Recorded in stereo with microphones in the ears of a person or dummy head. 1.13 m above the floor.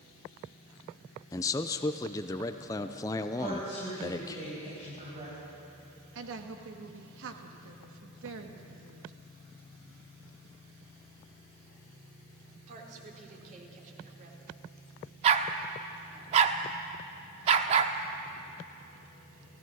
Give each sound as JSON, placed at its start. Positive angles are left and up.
{"t": 1.3, "sound": "a man speaking", "side_deg": 20, "distance_m": 0.6}
{"t": 3.4, "sound": "a woman speaking", "side_deg": -30, "distance_m": 6.0}
{"t": 6.2, "sound": "a woman speaking", "side_deg": -75, "distance_m": 1.4}
{"t": 12.7, "sound": "a woman speaking", "side_deg": -45, "distance_m": 4.0}
{"t": 15.2, "sound": "a dog barking", "side_deg": -35, "distance_m": 1.1}